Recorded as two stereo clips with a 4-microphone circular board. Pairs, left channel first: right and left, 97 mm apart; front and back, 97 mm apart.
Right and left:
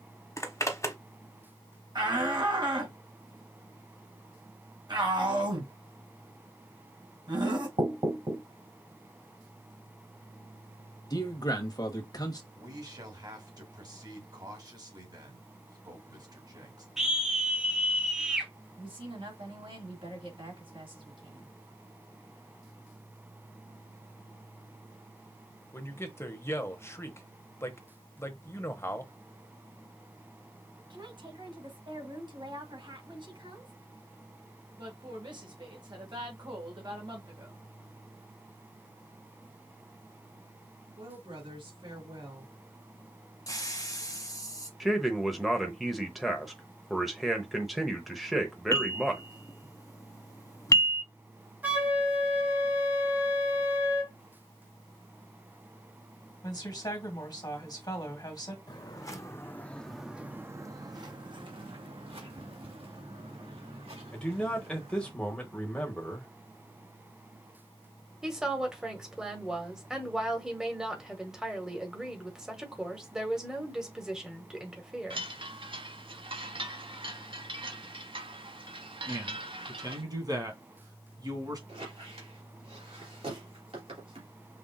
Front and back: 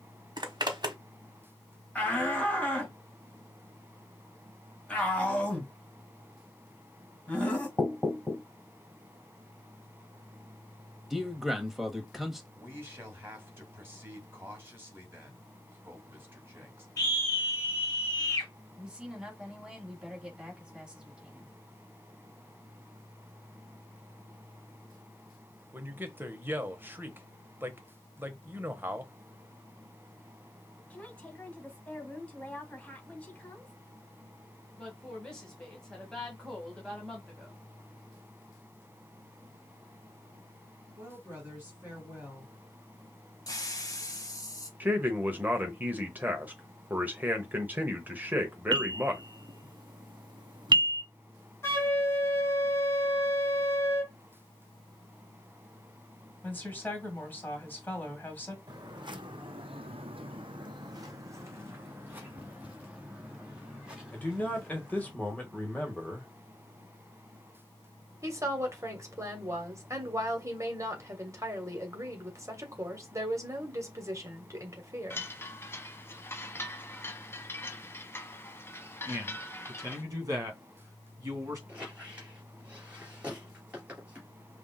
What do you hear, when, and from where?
0.4 s a zipper: 145° right, 1.0 m
1.9 s a shout: 75° left, 2.5 m
7.8 s knocking: 75° left, 2 m
11.1 s a man speaking: 95° right, 1.3 m
12.6 s a man speaking: 120° left, 2.5 m
17.0 s a scream: 10° left, 1.1 m
18.8 s a woman speaking: 100° left, 2 m
25.7 s a man speaking: 130° right, 1.0 m
30.9 s a woman speaking: 75° left, 2 m
34.8 s a woman speaking: 80° left, 1.9 m
41.0 s a woman speaking: 110° left, 3 m
43.5 s a hiss: 45° right, 0.8 m
44.8 s a man speaking: 175° left, 0.8 m
48.7 s a bell: 145° right, 0.7 m
51.6 s a flute: 35° left, 1.7 m
56.4 s a woman speaking: 65° right, 1.9 m
58.7 s footsteps: 135° right, 1.2 m; by 65.1 s 95° left, 3.5 m
64.1 s a man speaking: 30° right, 1.5 m
68.2 s a woman speaking: 170° left, 1.5 m
75.1 s a chime: 65° left, 0.8 m
79.1 s a man speaking: 130° left, 2.5 m
81.7 s a squeak: 105° left, 3 m